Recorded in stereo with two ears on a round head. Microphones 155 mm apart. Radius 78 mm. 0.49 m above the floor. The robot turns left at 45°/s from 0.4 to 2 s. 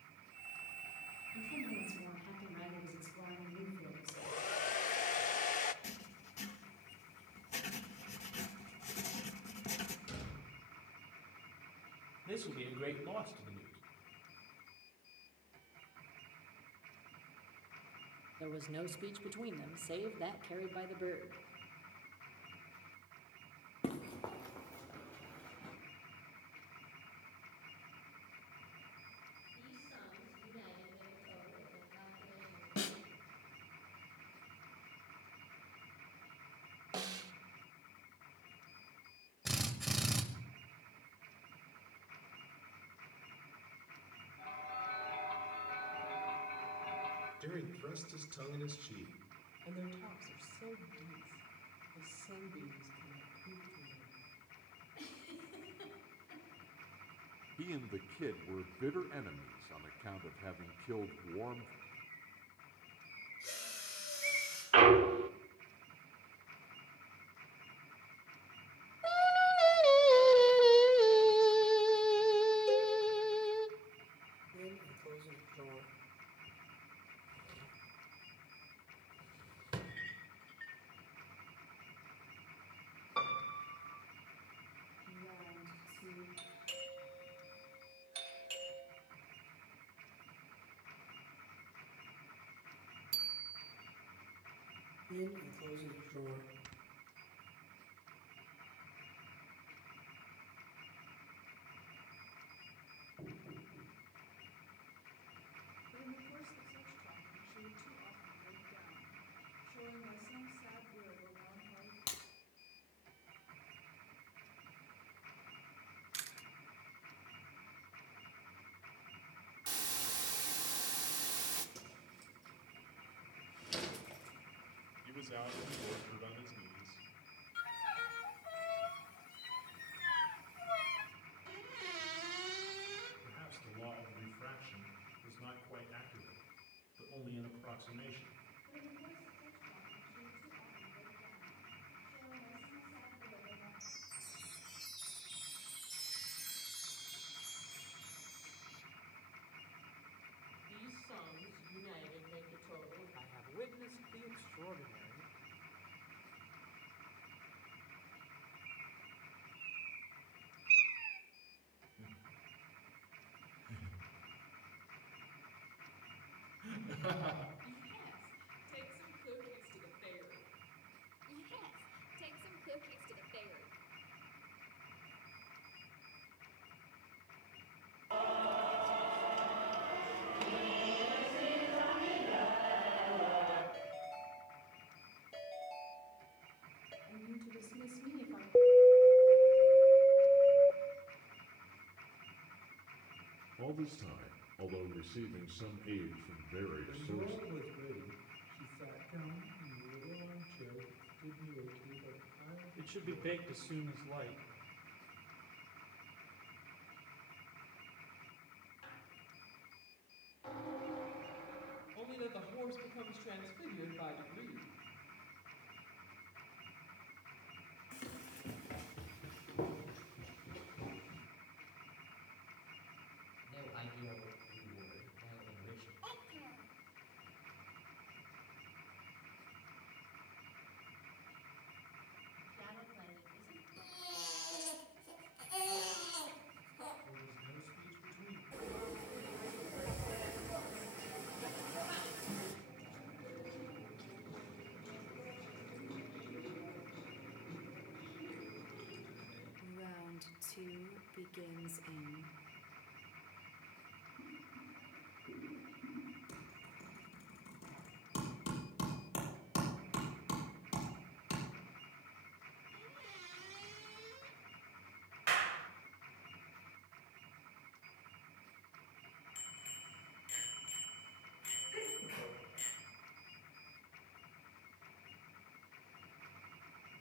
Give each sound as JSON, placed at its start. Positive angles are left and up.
{"t": 1.3, "sound": "a woman speaking", "side_deg": 70, "distance_m": 4.5}
{"t": 4.1, "sound": "a hair dryer", "side_deg": 45, "distance_m": 0.6}
{"t": 5.8, "sound": "writing", "side_deg": 40, "distance_m": 0.8}
{"t": 10.1, "sound": "a door slam", "side_deg": 35, "distance_m": 6.5}
{"t": 12.3, "sound": "a man speaking", "side_deg": -10, "distance_m": 2.0}
{"t": 18.4, "sound": "a man speaking", "side_deg": -30, "distance_m": 0.9}
{"t": 23.8, "sound": "running footsteps", "side_deg": 35, "distance_m": 1.5}
{"t": 29.6, "sound": "a woman speaking", "side_deg": 65, "distance_m": 6.5}
{"t": 32.8, "sound": "a snare drum", "side_deg": 70, "distance_m": 1.1}
{"t": 36.9, "sound": "a snare drum", "side_deg": -20, "distance_m": 0.6}
{"t": 39.5, "sound": "a drill", "side_deg": 0, "distance_m": 1.8}
{"t": 44.4, "sound": "a bell", "side_deg": 55, "distance_m": 3.0}
{"t": 47.4, "sound": "a man speaking", "side_deg": -10, "distance_m": 2.5}
{"t": 49.6, "sound": "a woman speaking", "side_deg": -30, "distance_m": 2.5}
{"t": 55.0, "sound": "a giggle", "side_deg": 60, "distance_m": 3.5}
{"t": 57.6, "sound": "a man speaking", "side_deg": -10, "distance_m": 0.7}
{"t": 61.8, "sound": "a bird", "side_deg": -35, "distance_m": 1.6}
{"t": 63.4, "sound": "a drill", "side_deg": 70, "distance_m": 9.0}
{"t": 64.7, "sound": "a clunk", "side_deg": -35, "distance_m": 0.6}
{"t": 69.0, "sound": "singing", "side_deg": 5, "distance_m": 0.7}
{"t": 72.7, "sound": "a cowbell", "side_deg": 0, "distance_m": 3.0}
{"t": 74.5, "sound": "a drawer", "side_deg": -25, "distance_m": 0.9}
{"t": 79.8, "sound": "a clink", "side_deg": 10, "distance_m": 6.0}
{"t": 83.2, "sound": "a piano", "side_deg": 5, "distance_m": 4.0}
{"t": 85.1, "sound": "a woman speaking", "side_deg": 30, "distance_m": 3.5}
{"t": 86.4, "sound": "a doorbell", "side_deg": -35, "distance_m": 4.5}
{"t": 93.1, "sound": "a bicycle bell", "side_deg": -80, "distance_m": 2.5}
{"t": 95.1, "sound": "a drawer", "side_deg": -50, "distance_m": 2.5}
{"t": 96.7, "sound": "snoring", "side_deg": -45, "distance_m": 0.8}
{"t": 103.2, "sound": "knocking", "side_deg": -20, "distance_m": 6.0}
{"t": 105.9, "sound": "a woman speaking", "side_deg": 50, "distance_m": 4.5}
{"t": 112.1, "sound": "breaking glass", "side_deg": 70, "distance_m": 1.7}
{"t": 116.1, "sound": "chewing", "side_deg": -35, "distance_m": 0.8}
{"t": 119.7, "sound": "a hiss", "side_deg": -25, "distance_m": 1.4}
{"t": 121.8, "sound": "a whoosh", "side_deg": 0, "distance_m": 5.0}
{"t": 125.0, "sound": "a man speaking", "side_deg": -45, "distance_m": 2.0}
{"t": 127.5, "sound": "a violin", "side_deg": 45, "distance_m": 0.5}
{"t": 131.4, "sound": "a squeak", "side_deg": -55, "distance_m": 1.7}
{"t": 133.2, "sound": "a man speaking", "side_deg": 10, "distance_m": 6.0}
{"t": 138.7, "sound": "a woman speaking", "side_deg": 40, "distance_m": 7.5}
{"t": 143.8, "sound": "a chime", "side_deg": 0, "distance_m": 1.6}
{"t": 150.7, "sound": "a woman speaking", "side_deg": 10, "distance_m": 4.5}
{"t": 153.2, "sound": "a man speaking", "side_deg": 15, "distance_m": 1.0}
{"t": 158.7, "sound": "a bird", "side_deg": -30, "distance_m": 0.8}
{"t": 162.0, "sound": "laughter", "side_deg": -80, "distance_m": 5.5}
{"t": 167.6, "sound": "a woman speaking", "side_deg": 75, "distance_m": 3.5}
{"t": 171.3, "sound": "a woman speaking", "side_deg": -40, "distance_m": 1.1}
{"t": 178.1, "sound": "singing", "side_deg": -45, "distance_m": 4.5}
{"t": 183.7, "sound": "a ringtone", "side_deg": 0, "distance_m": 6.5}
{"t": 187.1, "sound": "a woman speaking", "side_deg": 25, "distance_m": 4.0}
{"t": 188.6, "sound": "an alarm", "side_deg": 0, "distance_m": 0.6}
{"t": 193.6, "sound": "a man speaking", "side_deg": -45, "distance_m": 1.1}
{"t": 196.8, "sound": "a man speaking", "side_deg": -70, "distance_m": 4.0}
{"t": 202.8, "sound": "a man speaking", "side_deg": -50, "distance_m": 1.3}
{"t": 208.8, "sound": "a squeak", "side_deg": 30, "distance_m": 6.5}
{"t": 211.9, "sound": "a woman speaking", "side_deg": 45, "distance_m": 2.5}
{"t": 217.9, "sound": "running footsteps", "side_deg": 45, "distance_m": 1.8}
{"t": 223.4, "sound": "a man speaking", "side_deg": 30, "distance_m": 6.0}
{"t": 226.0, "sound": "a child speaking", "side_deg": -10, "distance_m": 1.6}
{"t": 232.4, "sound": "a woman speaking", "side_deg": -20, "distance_m": 6.5}
{"t": 233.8, "sound": "a baby crying", "side_deg": 25, "distance_m": 3.5}
{"t": 237.0, "sound": "a man speaking", "side_deg": 80, "distance_m": 7.5}
{"t": 238.5, "sound": "frying", "side_deg": -15, "distance_m": 4.0}
{"t": 242.6, "sound": "chewing", "side_deg": 25, "distance_m": 7.5}
{"t": 249.6, "sound": "a woman speaking", "side_deg": 40, "distance_m": 1.1}
{"t": 254.2, "sound": "boiling", "side_deg": 70, "distance_m": 3.5}
{"t": 256.3, "sound": "typing on a keyboard", "side_deg": 85, "distance_m": 6.5}
{"t": 262.7, "sound": "a squeak", "side_deg": -40, "distance_m": 1.3}
{"t": 265.3, "sound": "a clap", "side_deg": -55, "distance_m": 1.7}
{"t": 269.4, "sound": "a bicycle bell", "side_deg": 70, "distance_m": 8.5}
{"t": 271.7, "sound": "a sneeze", "side_deg": 55, "distance_m": 9.0}